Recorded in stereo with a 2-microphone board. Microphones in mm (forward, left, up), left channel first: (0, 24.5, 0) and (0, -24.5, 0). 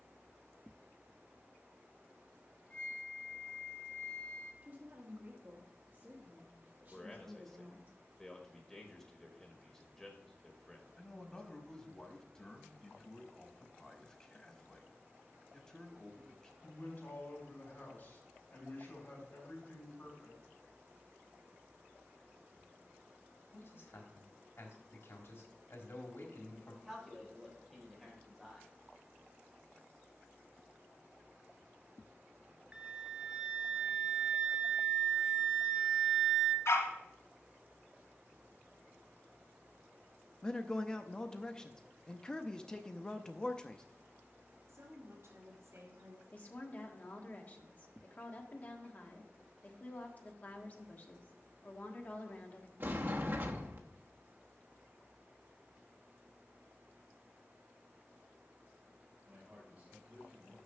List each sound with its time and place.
2.7 s a flute: 35° left (ahead or behind), 4 m
4.6 s a woman speaking: 40° right (ahead or behind), 1.2 m
6.9 s a man speaking: 10° left (ahead or behind), 1.1 m
11.0 s a man speaking: 15° left (ahead or behind), 1.3 m
16.6 s a man speaking: 45° left (ahead or behind), 4 m
23.5 s a man speaking: 55° left (ahead or behind), 1.7 m
26.9 s a man speaking: centre (ahead or behind), 4 m
32.7 s a flute: 20° right (ahead or behind), 0.5 m
36.6 s a dog barking: 80° left, 2 m
40.4 s a man speaking: 15° left (ahead or behind), 0.5 m
44.7 s a woman speaking: 65° right (ahead or behind), 2.5 m
46.3 s a woman speaking: 40° left (ahead or behind), 1.4 m
52.8 s a sliding door: 45° right (ahead or behind), 0.9 m
59.2 s a man speaking: 35° right (ahead or behind), 2.5 m